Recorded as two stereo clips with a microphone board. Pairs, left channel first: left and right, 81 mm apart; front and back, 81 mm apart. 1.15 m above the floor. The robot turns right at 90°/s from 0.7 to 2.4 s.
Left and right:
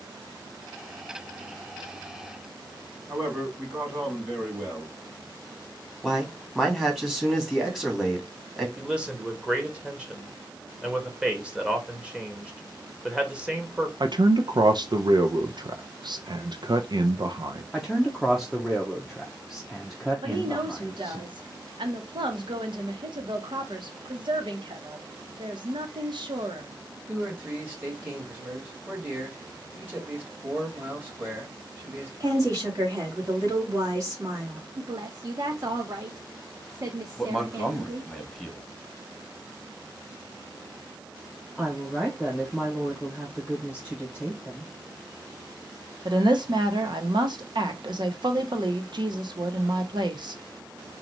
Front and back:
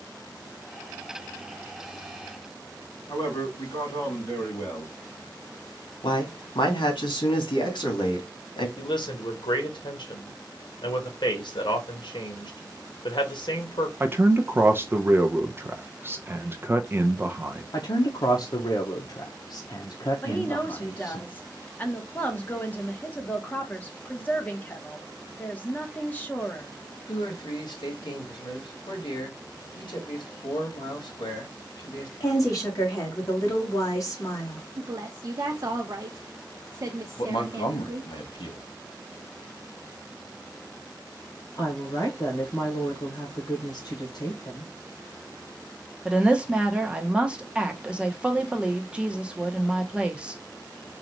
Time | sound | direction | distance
3.1 | a man speaking | 20° right | 3 m
6.0 | a man speaking | 5° right | 1.6 m
8.8 | a man speaking | 10° right | 1.3 m
14.0 | a man speaking | 120° right | 0.5 m
17.7 | a man speaking | straight ahead | 0.7 m
20.2 | a woman speaking | 70° right | 1.1 m
27.1 | a man speaking | 25° right | 2.5 m
32.2 | a woman speaking | 45° right | 1.9 m
34.8 | a woman speaking | 135° right | 0.7 m
37.2 | a man speaking | straight ahead | 1.3 m
41.6 | a woman speaking | 10° right | 1.3 m
46.0 | a woman speaking | 105° right | 0.9 m